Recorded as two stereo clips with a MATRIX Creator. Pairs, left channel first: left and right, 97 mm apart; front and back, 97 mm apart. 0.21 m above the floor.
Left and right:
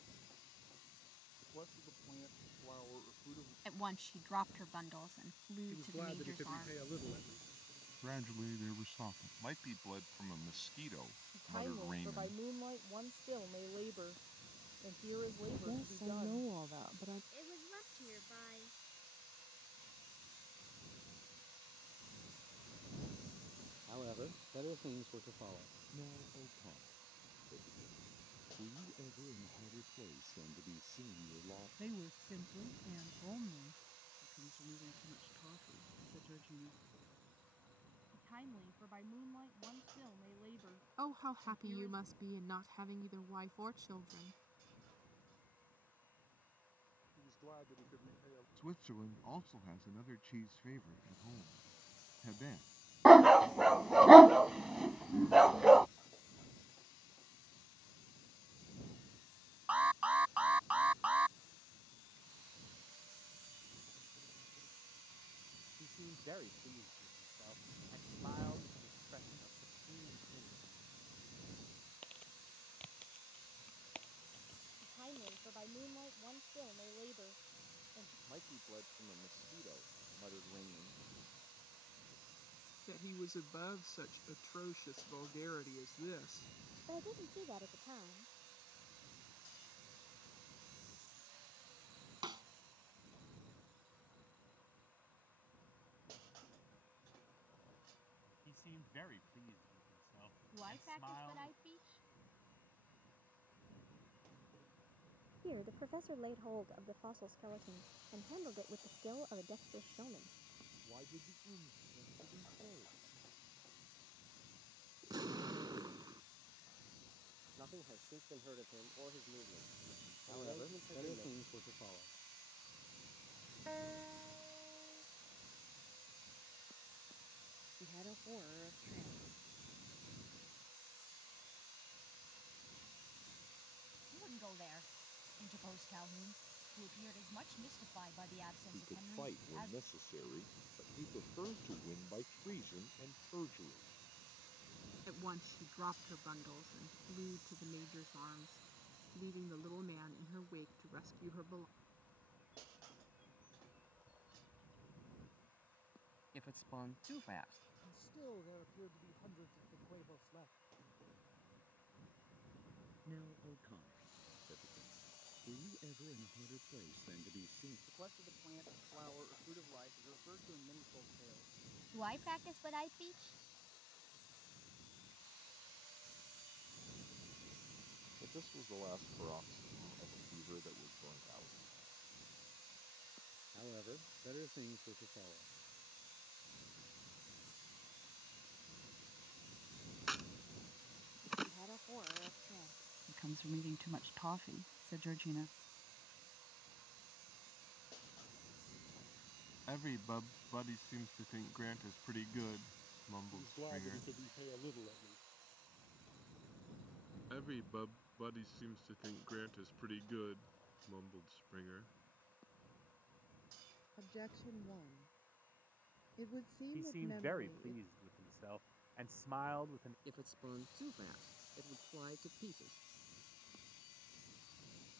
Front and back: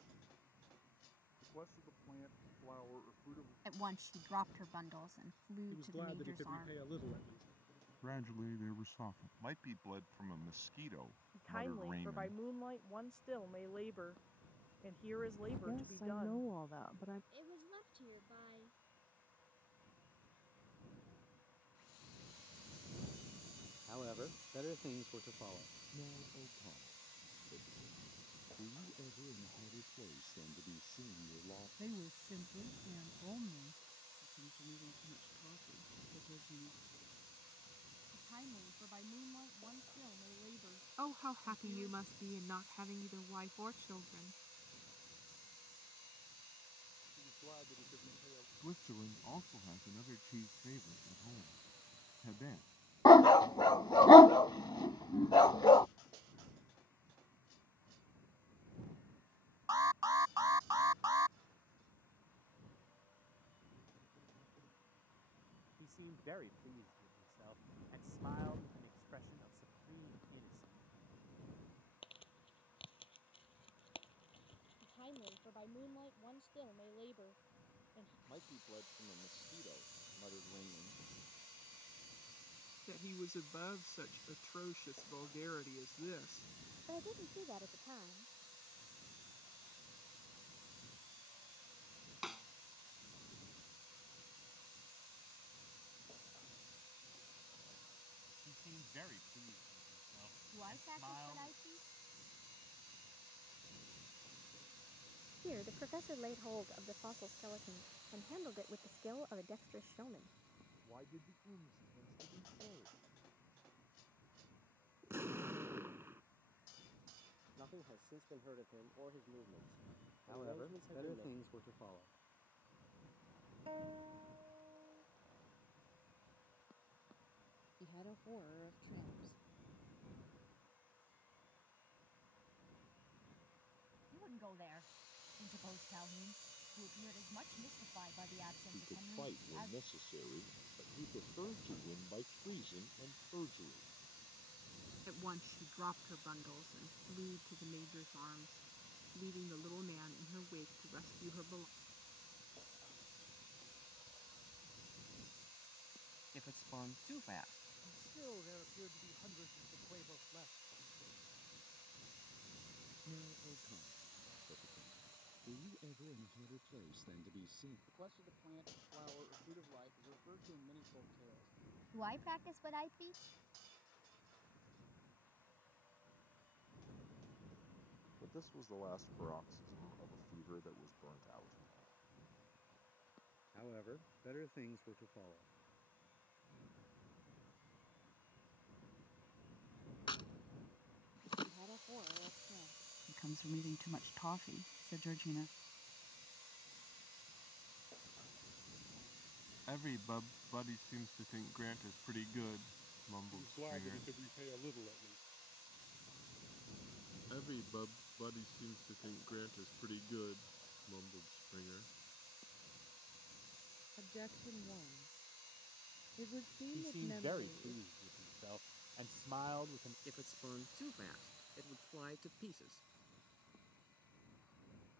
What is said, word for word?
What did the plant, flower, or fruit of... At once she dropped her bundles and flew to the Major's arms. He was glad that he could repay a little at least. Gradually they were softened. Might be blood from a mosquito, muttered Raymond. For by moonlight one still may labor, and here is labor yes, to be done. Yes, I know all that, but I... It was left here by... However, better things were to follow. Now, O Tom, said the king, were you ever in a harder place than to be seeing your lot? They were simply and only... It comes from eating too much coffee, said Georgina. Timely, for by moonlight one still may labor. Oh, how happy you must be in not having either wife or children. He was glad that he could repay a... Switzerland also has another cheese favorite at home, Tibet. He seemed very pleased with himself and smiled with an expression of supreme innocence. Timely, for by moonlight one still may labor, and might be blood from a mosquito, muttered Raymond. That he was above such atrocious vulgarity as this. But I didn't see that at the time. He seemed very pleased with himself. Do I practice what I teach? Here, the professor laid hold of the fossil skeleton and handled it with the skill of a dexterous showman. Why did the inns have to be closed? Nothing has since been heard of him or his movements. However, better things were to follow. He had a horror of tramps. He wouldn't go there, interposed Calhoun, who appeared as much mystified by the absence he of Henry as... He could fight when necessary, but he preferred to win by treason and perjury. At once she dropped her bundles and flew to the Major's arms, leaving the little man in her wake to rescue her beloved. If it spun too fast. And still there appeared to be hundreds of Sequebos left. Now, O Tom, said the king, were you ever in a harder place than to be seen? The quest of the plant, flower, or fruit of life is referred to in many folk tales. Do I practice what I preach? But this was the last paroxysm of a fever that was burnt out. However, better things were to follow. He had a horror of tramps. It comes from eating too much toffee, said Georgina. Every buddy seems to think Grant is pretty good, mumbled Springer. He was glad that he could repay a little at least. Every buddy seems to think Grant is pretty good, mumbled Springer. Objection one. It would seem he that seemed memory very pleased with himself and smiled with an... If it spun too fast, it would fly to pieces.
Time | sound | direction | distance
1.4 | a man speaking | 65° left | ?
3.6 | a woman speaking | 175° left | ?
5.7 | a man speaking | 35° left | ?
8.0 | a man speaking | 15° right | ?
9.4 | a man speaking | 175° left | ?
11.3 | a woman speaking | 80° right | ?
15.7 | a woman speaking | 75° right | ?
17.3 | a woman speaking | straight behind | ?
23.9 | a man speaking | 100° right | ?
25.9 | a man speaking | 40° right | ?
31.8 | a woman speaking | 155° right | ?
34.2 | a woman speaking | 10° right | ?
38.1 | a woman speaking | 155° right | ?
41.0 | a woman speaking | 125° right | ?
47.2 | a man speaking | 40° left | ?
48.6 | a man speaking | 20° left | ?
53.0 | a dog barking | 10° right | ?
59.7 | an alarm | 160° right | ?
65.8 | a man speaking | 130° right | ?
72.0 | crumpling | 15° left | ?
74.8 | a woman speaking | 20° right | ?
78.3 | a man speaking | 35° right | ?
82.9 | a woman speaking | 50° left | ?
86.9 | a woman speaking | 130° right | ?
92.2 | a snare drum | 95° right | ?
98.5 | a man speaking | 130° left | ?
100.5 | a woman speaking | 155° right | ?
105.4 | a woman speaking | 115° right | ?
110.8 | a man speaking | 95° right | ?
115.0 | an explosion | 120° right | ?
117.6 | a man speaking | 140° right | ?
120.3 | a man speaking | 55° left | ?
123.7 | a guitar | 165° right | ?
127.8 | a woman speaking | 30° right | ?
134.1 | a woman speaking | 175° right | ?
138.7 | a man speaking | 30° left | ?
145.1 | a woman speaking | 130° right | ?
151.8 | a bird | 165° right | ?
156.3 | a man speaking | 45° left | ?
157.8 | a man speaking | 85° left | ?
163.1 | a man speaking | 155° right | ?
167.9 | a man speaking | 165° right | ?
171.9 | a woman speaking | 160° right | ?
178.2 | a man speaking | 60° right | ?
183.5 | a man speaking | 60° right | ?
190.1 | a crack | straight ahead | ?
191.4 | a woman speaking | 170° left | ?
193.1 | a woman speaking | 40° right | ?
199.7 | a man speaking | 50° left | ?
203.3 | a man speaking | 65° left | ?
207.3 | a man speaking | straight ahead | ?
214.0 | a woman speaking | 45° left | ?
216.7 | a man speaking | 155° right | ?
220.1 | a man speaking | 95° right | ?